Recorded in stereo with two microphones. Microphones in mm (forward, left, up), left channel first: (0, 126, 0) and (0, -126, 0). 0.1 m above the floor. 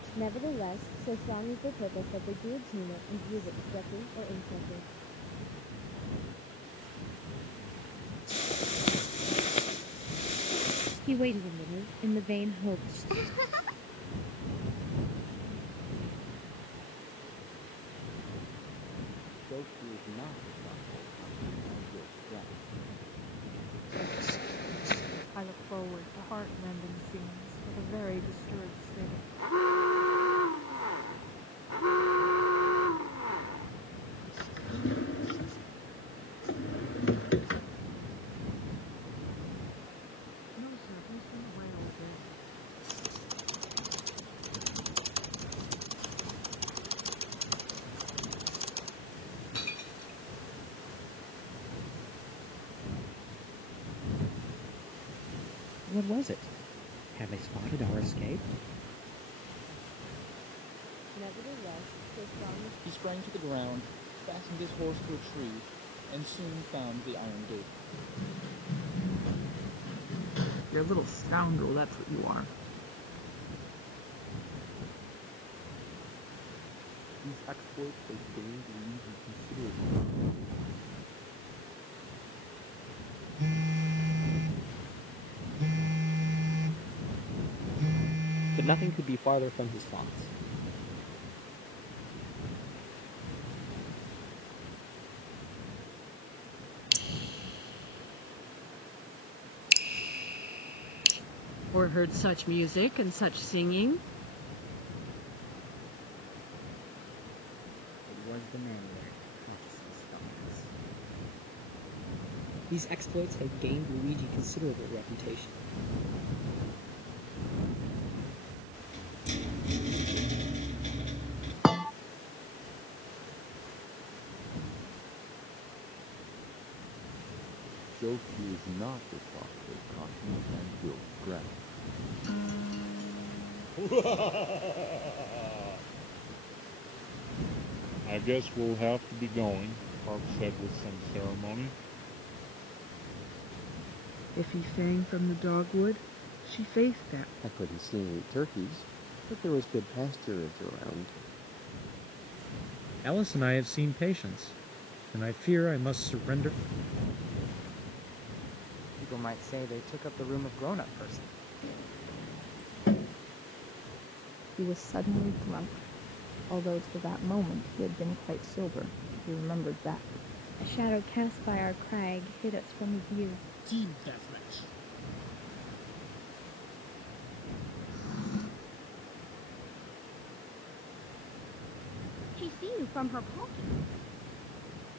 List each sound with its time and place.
0.1 s a woman speaking: 25° left (ahead or behind)
8.3 s a whoosh: 30° left (ahead or behind)
11.1 s a woman speaking: 30° right (ahead or behind)
13.1 s a giggle: 80° left
19.4 s a man speaking: 15° left (ahead or behind)
23.9 s footsteps: 40° left (ahead or behind)
25.4 s a woman speaking: 10° left (ahead or behind)
29.4 s an alarm: 85° left
34.4 s a drawer: 55° left (ahead or behind)
40.6 s a woman speaking: 80° left
42.9 s typing on a keyboard: 25° right (ahead or behind)
49.5 s breaking glass: 85° left
55.9 s a man speaking: 5° right (ahead or behind)
61.1 s a woman speaking: 25° right (ahead or behind)
62.9 s a man speaking: 30° right (ahead or behind)
67.9 s running footsteps: 60° left (ahead or behind)
70.7 s a woman speaking: 80° left
77.2 s a man speaking: 10° right (ahead or behind)
83.4 s a phone buzzing: 50° right (ahead or behind)
88.6 s a man speaking: 30° left (ahead or behind)
96.9 s dripping: 40° right (ahead or behind)
101.7 s a woman speaking: 70° left (ahead or behind)
108.1 s a man speaking: 50° left (ahead or behind)
112.7 s a man speaking: 40° right (ahead or behind)
118.5 s a rattle: 30° right (ahead or behind)
121.6 s a thud: centre (ahead or behind)
128.0 s a man speaking: 15° right (ahead or behind)
132.2 s a guitar: 75° left (ahead or behind)
133.8 s laughter: 25° left (ahead or behind)
138.1 s a man speaking: 5° right (ahead or behind)
144.4 s a woman speaking: 50° left (ahead or behind)
147.4 s a man speaking: 15° left (ahead or behind)
153.0 s a man speaking: 5° right (ahead or behind)
159.0 s a man speaking: 10° left (ahead or behind)
161.6 s a sliding door: 55° left (ahead or behind)
164.6 s a woman speaking: centre (ahead or behind)
170.6 s a woman speaking: 35° left (ahead or behind)
173.7 s a man speaking: 50° left (ahead or behind)
177.9 s a drawer: 75° left (ahead or behind)
182.4 s a woman speaking: 5° left (ahead or behind)